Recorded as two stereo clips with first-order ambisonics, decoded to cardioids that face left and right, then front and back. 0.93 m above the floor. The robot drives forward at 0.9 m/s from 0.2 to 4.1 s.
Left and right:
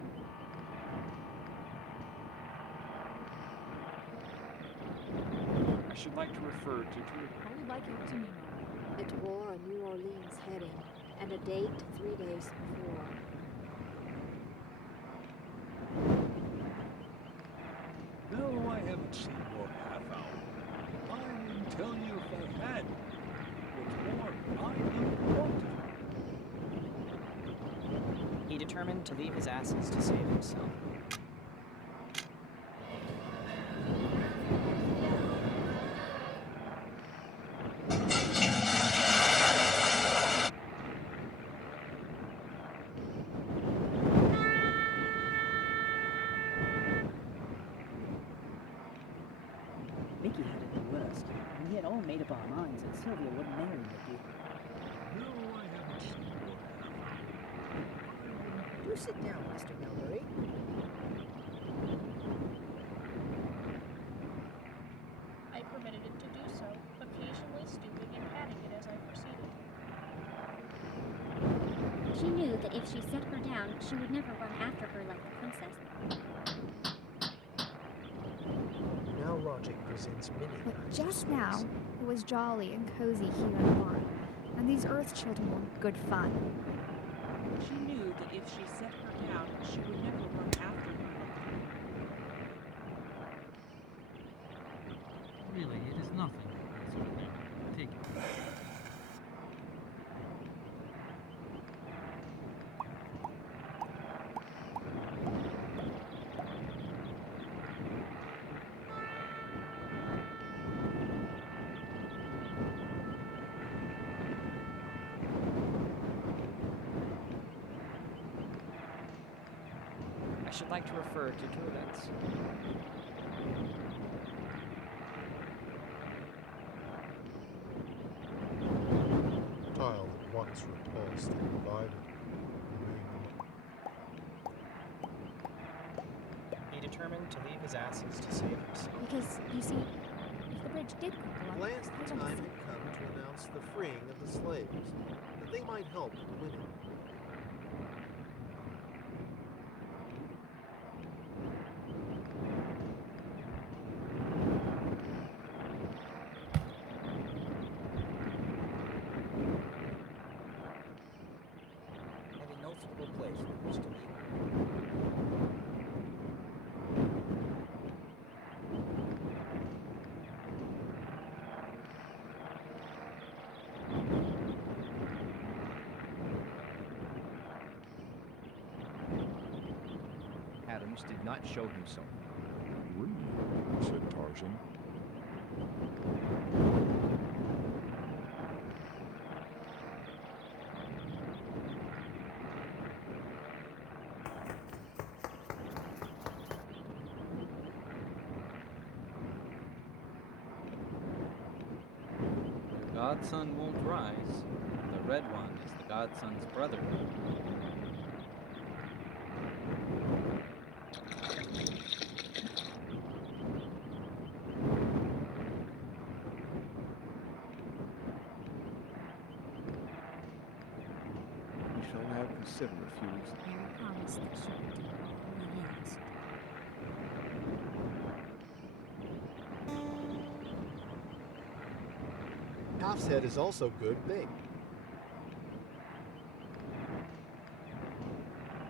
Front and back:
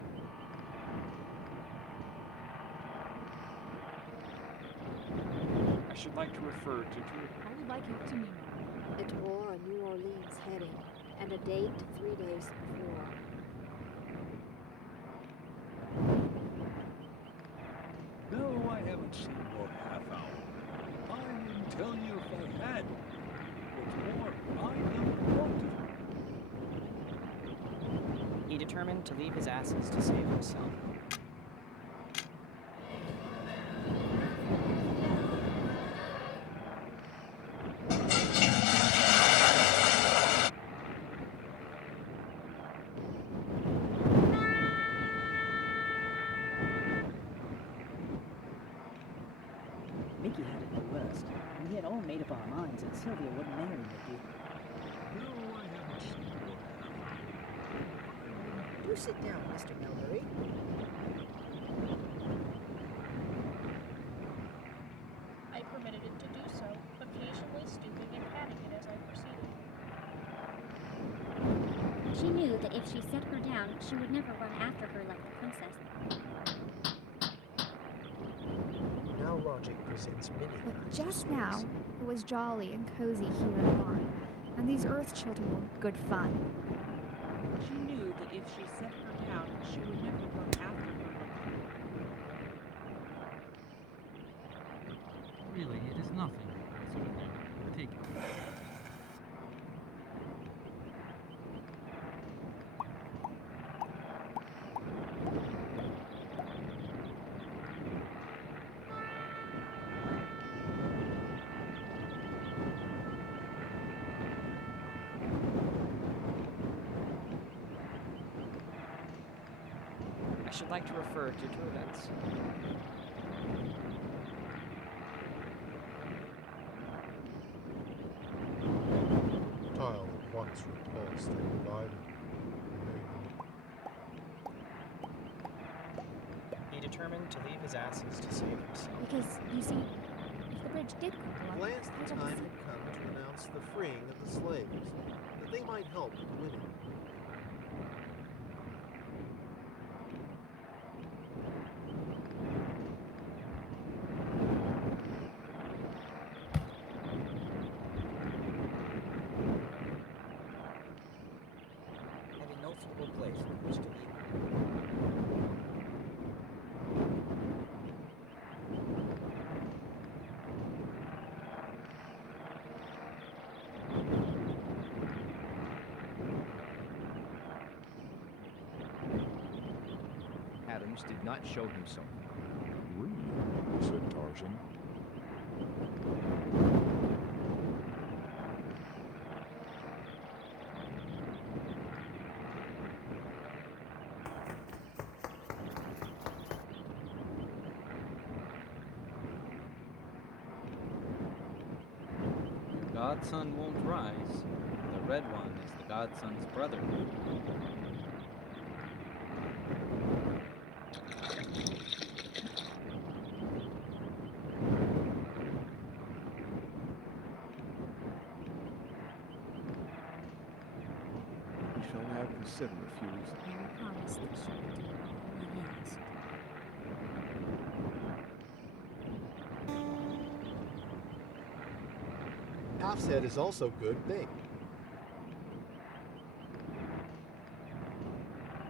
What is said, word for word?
I should like to refer to Drew. I would like you to me, Mom. It wore a New Orleans heading and a date three days before. No, I haven't seen your half hour. I wouldn't tell you if I had. What's more, I don't want to. He determined to leave his asses to save himself. Mickey had it the worst, and we had all made up our minds that Sylvia wouldn't marry Mickey. No, I haven't seen your half. Do sit down, Mister Melbury. I permitted it to do so, occasionally stooping and patting it as I proceeded. She knew that if she set her down, she would never run after her like the princess. Now Logic presents Minnie. But just now, it was jolly and cozy here in the barn, and these Earth children were good fun. She knew that if she set her down, she would never run after her. Really, it is nothing, that sort of thing. Take it. I should like to refer to two events. Tile that once repulsed and divided. He determined to leave his asses to save himself. Because, you see, if the bridge did crumple up, last the time had come to announce the freeing of the slaves, that they might help with winning. Place from which to leave. Adams did not show himself. Read, said Tarzan. Godson won't rise. The red one is the Godson's brother. We shall now consider a few reasons. Harry promised that she would do all he asked. Calf's head is also good baked.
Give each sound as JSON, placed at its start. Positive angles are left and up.
{"t": 5.9, "sound": "a man speaking", "azimuth_deg": -130}
{"t": 7.4, "sound": "a woman speaking", "azimuth_deg": 150}
{"t": 9.0, "sound": "a woman speaking", "azimuth_deg": 20}
{"t": 18.2, "sound": "a man speaking", "azimuth_deg": -35}
{"t": 28.5, "sound": "a man speaking", "azimuth_deg": 155}
{"t": 31.1, "sound": "a camera shutter", "azimuth_deg": -20}
{"t": 32.8, "sound": "a microwave", "azimuth_deg": -50}
{"t": 37.9, "sound": "a toilet flushing", "azimuth_deg": 10}
{"t": 44.3, "sound": "a trumpet", "azimuth_deg": -70}
{"t": 50.2, "sound": "a man speaking", "azimuth_deg": 70}
{"t": 55.0, "sound": "a man speaking", "azimuth_deg": -75}
{"t": 58.8, "sound": "a man speaking", "azimuth_deg": -175}
{"t": 65.5, "sound": "a woman speaking", "azimuth_deg": -145}
{"t": 72.1, "sound": "a woman speaking", "azimuth_deg": 15}
{"t": 76.1, "sound": "hammering", "azimuth_deg": 5}
{"t": 79.2, "sound": "a man speaking", "azimuth_deg": 25}
{"t": 80.7, "sound": "a woman speaking", "azimuth_deg": 100}
{"t": 87.6, "sound": "a woman speaking", "azimuth_deg": -115}
{"t": 90.5, "sound": "hammering", "azimuth_deg": -145}
{"t": 95.4, "sound": "a man speaking", "azimuth_deg": 120}
{"t": 98.0, "sound": "a cough", "azimuth_deg": -115}
{"t": 102.8, "sound": "a pop", "azimuth_deg": -30}
{"t": 108.9, "sound": "a trumpet", "azimuth_deg": -135}
{"t": 120.5, "sound": "a man speaking", "azimuth_deg": -125}
{"t": 129.8, "sound": "a man speaking", "azimuth_deg": 95}
{"t": 133.4, "sound": "a pop", "azimuth_deg": 100}
{"t": 136.7, "sound": "a man speaking", "azimuth_deg": -45}
{"t": 139.0, "sound": "a woman speaking", "azimuth_deg": 155}
{"t": 141.5, "sound": "a man speaking", "azimuth_deg": 30}
{"t": 153.5, "sound": "a thud", "azimuth_deg": -70}
{"t": 162.4, "sound": "a man speaking", "azimuth_deg": -165}
{"t": 180.7, "sound": "a man speaking", "azimuth_deg": -40}
{"t": 182.9, "sound": "a man speaking", "azimuth_deg": -65}
{"t": 194.2, "sound": "running footsteps", "azimuth_deg": 65}
{"t": 202.7, "sound": "a man speaking", "azimuth_deg": -60}
{"t": 210.9, "sound": "a splash", "azimuth_deg": 65}
{"t": 221.7, "sound": "a man speaking", "azimuth_deg": 115}
{"t": 223.4, "sound": "a woman speaking", "azimuth_deg": -90}
{"t": 229.7, "sound": "a guitar", "azimuth_deg": -165}
{"t": 232.8, "sound": "a man speaking", "azimuth_deg": -120}